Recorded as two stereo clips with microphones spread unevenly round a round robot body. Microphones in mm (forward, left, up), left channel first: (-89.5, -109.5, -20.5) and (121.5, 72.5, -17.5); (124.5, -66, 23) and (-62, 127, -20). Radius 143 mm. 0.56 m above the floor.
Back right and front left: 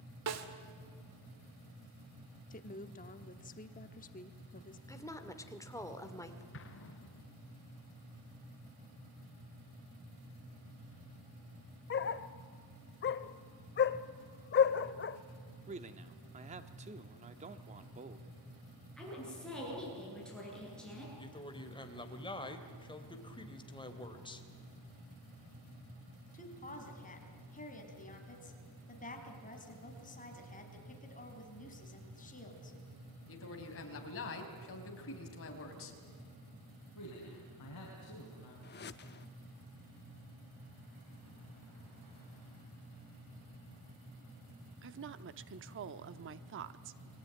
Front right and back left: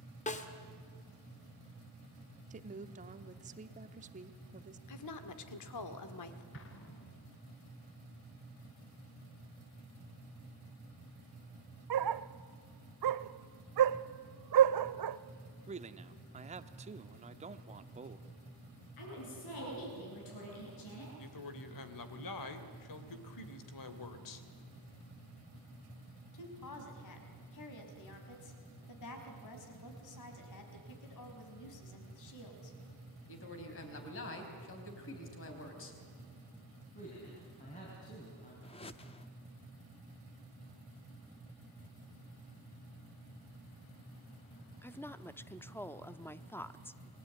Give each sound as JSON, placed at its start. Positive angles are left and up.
{"t": 0.3, "sound": "a snare drum", "azimuth_deg": 20, "distance_m": 2.0}
{"t": 2.5, "sound": "a woman speaking", "azimuth_deg": 170, "distance_m": 1.1}
{"t": 4.9, "sound": "a woman speaking", "azimuth_deg": -65, "distance_m": 1.9}
{"t": 6.5, "sound": "an explosion", "azimuth_deg": -95, "distance_m": 1.7}
{"t": 11.9, "sound": "a dog barking", "azimuth_deg": 165, "distance_m": 0.6}
{"t": 15.7, "sound": "a man speaking", "azimuth_deg": 95, "distance_m": 1.1}
{"t": 19.0, "sound": "a woman speaking", "azimuth_deg": -55, "distance_m": 10.0}
{"t": 21.2, "sound": "a man speaking", "azimuth_deg": -65, "distance_m": 2.5}
{"t": 26.3, "sound": "a woman speaking", "azimuth_deg": -80, "distance_m": 4.5}
{"t": 33.3, "sound": "a man speaking", "azimuth_deg": -95, "distance_m": 4.0}
{"t": 37.0, "sound": "a man speaking", "azimuth_deg": -115, "distance_m": 4.5}
{"t": 38.6, "sound": "a whoosh", "azimuth_deg": -115, "distance_m": 0.8}
{"t": 44.8, "sound": "a woman speaking", "azimuth_deg": 45, "distance_m": 0.8}